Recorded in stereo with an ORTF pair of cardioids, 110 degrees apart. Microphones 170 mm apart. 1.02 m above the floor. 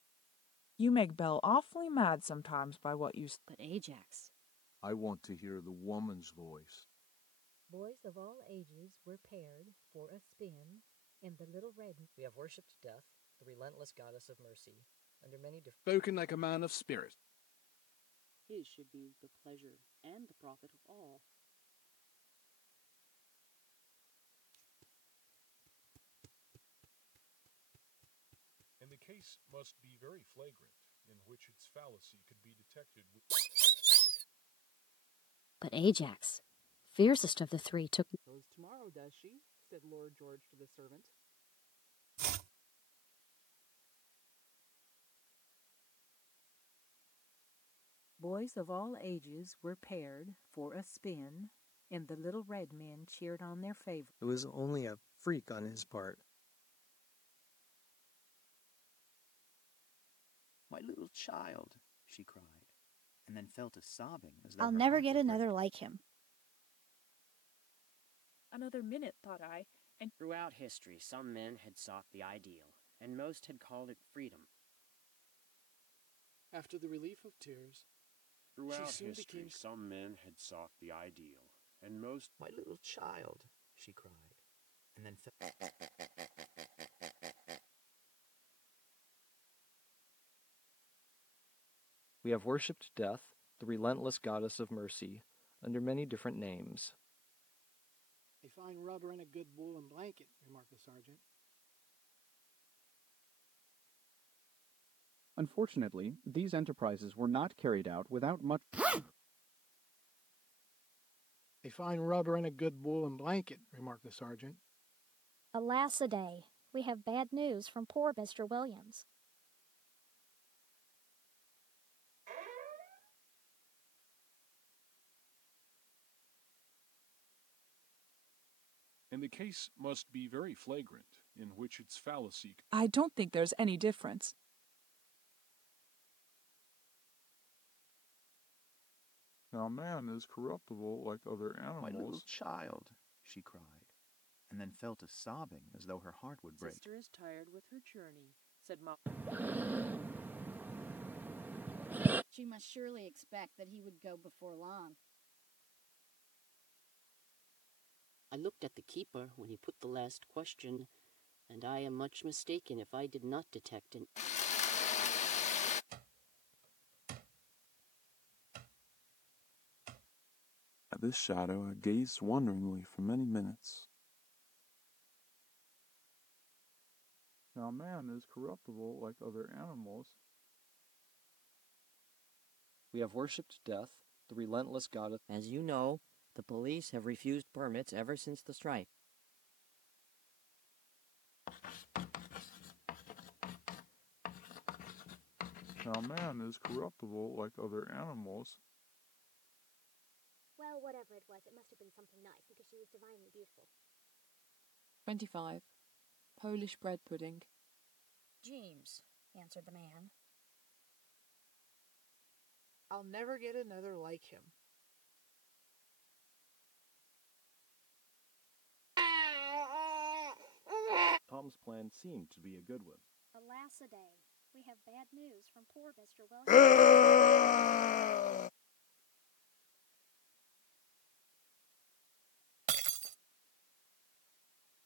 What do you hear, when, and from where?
0.8 s a woman speaking: 30° left
3.5 s a woman speaking: 40° right
4.8 s a man speaking: 20° left
7.7 s a woman speaking: 60° right
12.2 s a man speaking: 60° right
15.9 s a man speaking: 65° left
18.5 s a woman speaking: 40° right
24.5 s tape being pulled: 55° right
28.8 s a man speaking: 60° right
33.3 s a siren: 65° right
35.6 s a woman speaking: 30° left
38.3 s a woman speaking: 55° right
42.2 s chopping: 65° right
48.2 s a woman speaking: 15° left
54.2 s a man speaking: 20° left
60.7 s a man speaking: 60° left
64.6 s a woman speaking: 35° right
68.5 s a woman speaking: 65° left
70.2 s a man speaking: 55° right
76.5 s a man speaking: 65° right
78.6 s a man speaking: 45° right
82.4 s a man speaking: 50° right
85.4 s a squeak: 50° right
92.2 s a man speaking: 10° left
98.4 s a man speaking: 45° right
105.4 s a man speaking: 30° right
108.7 s a zipper: 5° right
111.6 s a man speaking: 5° left
115.5 s a woman speaking: 30° right
122.3 s a squeak: 50° right
129.1 s a man speaking: 65° right
132.7 s a woman speaking: 30° right
139.5 s a man speaking: 20° left
141.8 s a man speaking: 5° left
146.6 s a woman speaking: 70° right
149.1 s breathing: 10° right
152.3 s a woman speaking: 45° right
158.3 s a woman speaking: 50° right
164.2 s sawing: 45° left
165.9 s an alarm clock: 65° right
170.9 s a man speaking: 20° left
177.6 s a man speaking: 20° right
182.9 s a man speaking: 30° right
185.3 s a man speaking: 55° right
191.5 s writing: 55° left
195.8 s a man speaking: 20° left
200.6 s a woman speaking: 55° right
205.1 s a woman speaking: 30° right
208.4 s a woman speaking: 60° right
212.9 s a woman speaking: 50° right
219.0 s a baby crying: 25° right
221.3 s a man speaking: 10° right
223.3 s a woman speaking: 65° right
226.5 s a shout: 50° left
232.7 s breaking glass: 50° right